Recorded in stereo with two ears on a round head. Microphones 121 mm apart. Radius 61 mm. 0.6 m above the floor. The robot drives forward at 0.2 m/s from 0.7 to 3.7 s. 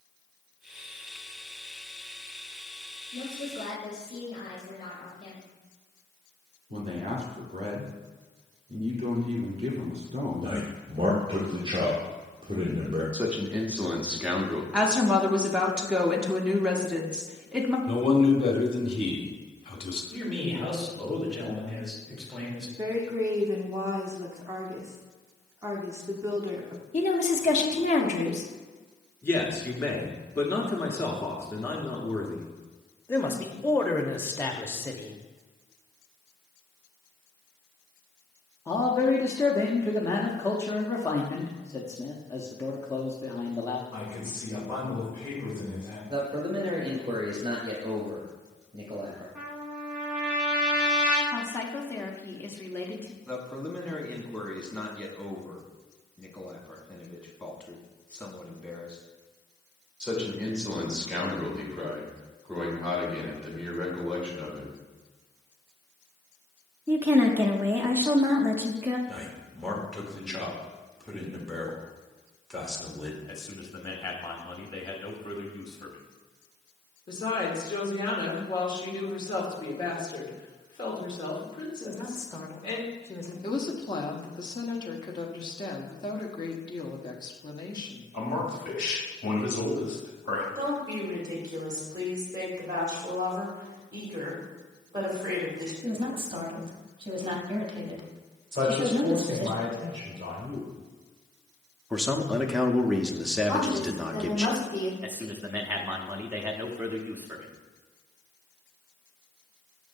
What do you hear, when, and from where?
3.1 s a woman speaking: 55° left (ahead or behind), 1.6 m
6.7 s a man speaking: 50° right (ahead or behind), 1.6 m
10.4 s a man speaking: 35° right (ahead or behind), 1.2 m
13.1 s a man speaking: 10° right (ahead or behind), 0.8 m
14.7 s a woman speaking: 10° right (ahead or behind), 0.9 m
17.9 s a man speaking: 40° left (ahead or behind), 1.2 m
20.1 s a man speaking: centre (ahead or behind), 2.5 m
22.8 s a woman speaking: 20° right (ahead or behind), 1.0 m
26.9 s a woman speaking: 55° left (ahead or behind), 1.0 m
29.2 s a man speaking: 20° left (ahead or behind), 1.4 m
33.1 s a man speaking: 15° left (ahead or behind), 0.8 m
38.7 s a man speaking: 20° left (ahead or behind), 0.7 m
43.9 s a man speaking: 20° left (ahead or behind), 2.5 m
46.1 s a man speaking: 30° right (ahead or behind), 1.0 m
49.4 s a trumpet: 10° right (ahead or behind), 1.5 m
51.3 s a woman speaking: 15° left (ahead or behind), 0.8 m
53.3 s a man speaking: 10° left (ahead or behind), 1.1 m
60.0 s a man speaking: 10° right (ahead or behind), 1.8 m
66.9 s a woman speaking: 15° right (ahead or behind), 0.6 m
69.1 s a man speaking: centre (ahead or behind), 1.6 m
73.3 s a man speaking: 30° left (ahead or behind), 1.2 m
77.1 s a woman speaking: 35° left (ahead or behind), 1.5 m
81.8 s a woman speaking: 20° left (ahead or behind), 0.9 m
83.4 s a woman speaking: 30° left (ahead or behind), 0.9 m
88.1 s a man speaking: 60° left (ahead or behind), 2.5 m
90.5 s a woman speaking: 30° right (ahead or behind), 1.9 m
95.8 s a woman speaking: 35° right (ahead or behind), 1.0 m
98.5 s a man speaking: 40° right (ahead or behind), 2.5 m
101.9 s a man speaking: 5° right (ahead or behind), 0.6 m
103.5 s a woman speaking: 30° left (ahead or behind), 1.9 m
105.0 s a man speaking: 15° right (ahead or behind), 0.7 m